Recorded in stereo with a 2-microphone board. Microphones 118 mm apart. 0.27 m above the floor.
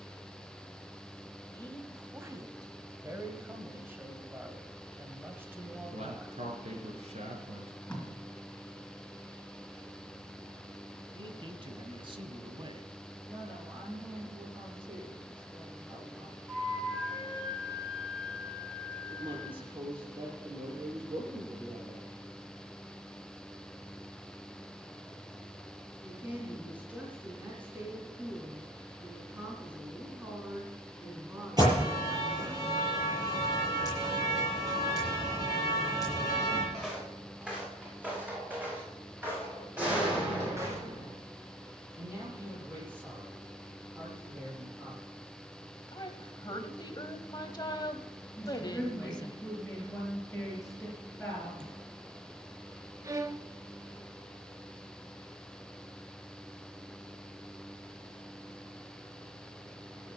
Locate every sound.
1.5 s a woman speaking: 25° left (ahead or behind), 1.1 m; by 2.7 s 40° right (ahead or behind), 2.0 m
3.0 s a man speaking: 20° right (ahead or behind), 1.4 m
5.8 s a man speaking: 65° right (ahead or behind), 3.5 m
7.9 s tape being pulled: 5° left (ahead or behind), 3 m
11.2 s a man speaking: 50° right (ahead or behind), 1.7 m
13.3 s a woman speaking: 45° right (ahead or behind), 8.5 m
16.5 s a flute: 15° right (ahead or behind), 7.5 m
19.1 s a woman speaking: 40° right (ahead or behind), 4.5 m
26.0 s a woman speaking: 15° right (ahead or behind), 3 m
31.6 s an alarm: 35° right (ahead or behind), 8.5 m
36.7 s footsteps: 5° right (ahead or behind), 7 m; by 40.8 s 25° right (ahead or behind), 7.5 m
39.8 s a door slam: 10° right (ahead or behind), 8 m
42.0 s a man speaking: 20° right (ahead or behind), 8.5 m
45.9 s a woman speaking: 40° left (ahead or behind), 1.3 m
48.4 s a woman speaking: 5° right (ahead or behind), 4.5 m
51.6 s a thud: 50° right (ahead or behind), 2.5 m
53.0 s a violin: 25° right (ahead or behind), 0.5 m